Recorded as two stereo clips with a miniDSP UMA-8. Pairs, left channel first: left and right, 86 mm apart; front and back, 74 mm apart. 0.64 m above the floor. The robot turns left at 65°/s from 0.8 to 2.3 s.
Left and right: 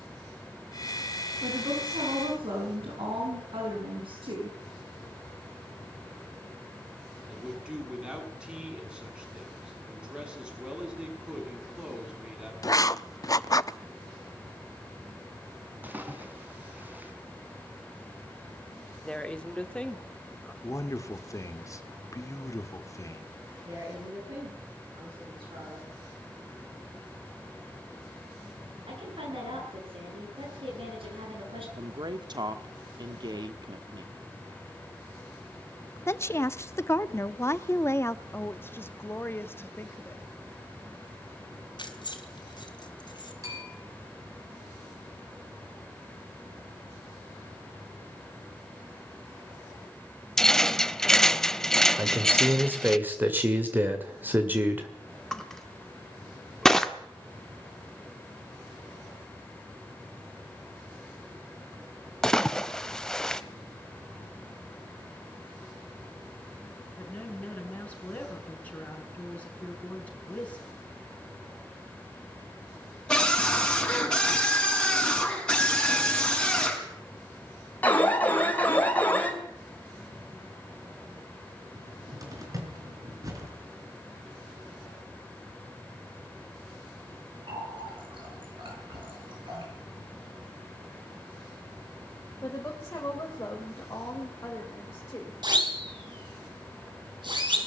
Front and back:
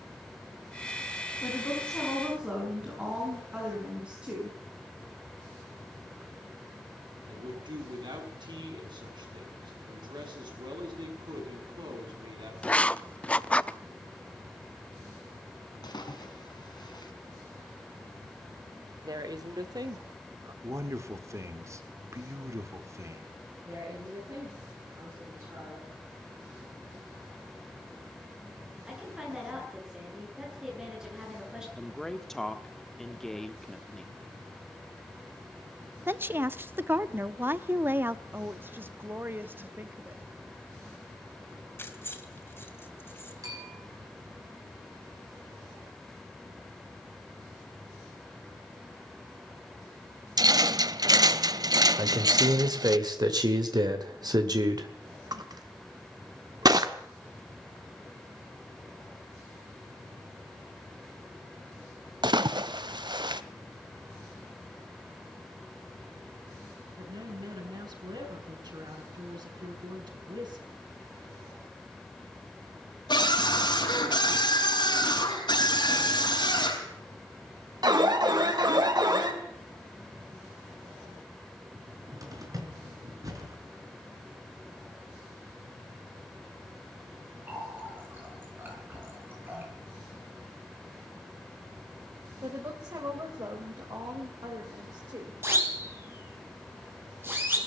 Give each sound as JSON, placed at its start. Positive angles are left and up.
{"t": 1.4, "sound": "a woman speaking", "azimuth_deg": -45, "distance_m": 6.5}
{"t": 7.3, "sound": "a man speaking", "azimuth_deg": -170, "distance_m": 7.0}
{"t": 12.6, "sound": "writing", "azimuth_deg": 65, "distance_m": 0.6}
{"t": 15.8, "sound": "a splash", "azimuth_deg": -20, "distance_m": 3.0}
{"t": 19.0, "sound": "a woman speaking", "azimuth_deg": 165, "distance_m": 1.6}
{"t": 20.6, "sound": "a man speaking", "azimuth_deg": 140, "distance_m": 1.7}
{"t": 23.6, "sound": "a woman speaking", "azimuth_deg": -120, "distance_m": 7.5}
{"t": 28.9, "sound": "a woman speaking", "azimuth_deg": -100, "distance_m": 8.5}
{"t": 31.8, "sound": "a woman speaking", "azimuth_deg": -85, "distance_m": 1.3}
{"t": 36.1, "sound": "a woman speaking", "azimuth_deg": 135, "distance_m": 0.9}
{"t": 38.3, "sound": "a woman speaking", "azimuth_deg": 140, "distance_m": 1.1}
{"t": 41.8, "sound": "keys jangling", "azimuth_deg": 60, "distance_m": 2.5}
{"t": 43.4, "sound": "a bell", "azimuth_deg": -140, "distance_m": 7.5}
{"t": 50.4, "sound": "a rattle", "azimuth_deg": 175, "distance_m": 0.6}
{"t": 52.0, "sound": "a man speaking", "azimuth_deg": -160, "distance_m": 1.9}
{"t": 55.3, "sound": "crushing", "azimuth_deg": 175, "distance_m": 1.5}
{"t": 62.2, "sound": "a splash", "azimuth_deg": 175, "distance_m": 1.0}
{"t": 67.0, "sound": "a woman speaking", "azimuth_deg": 165, "distance_m": 6.0}
{"t": 73.1, "sound": "a scream", "azimuth_deg": 10, "distance_m": 5.5}
{"t": 77.8, "sound": "an alarm", "azimuth_deg": 160, "distance_m": 3.5}
{"t": 81.8, "sound": "a cupboard door", "azimuth_deg": -140, "distance_m": 4.5}
{"t": 87.5, "sound": "a running tap", "azimuth_deg": -115, "distance_m": 8.0}
{"t": 92.4, "sound": "a woman speaking", "azimuth_deg": 145, "distance_m": 3.0}
{"t": 95.4, "sound": "a siren", "azimuth_deg": -125, "distance_m": 4.5}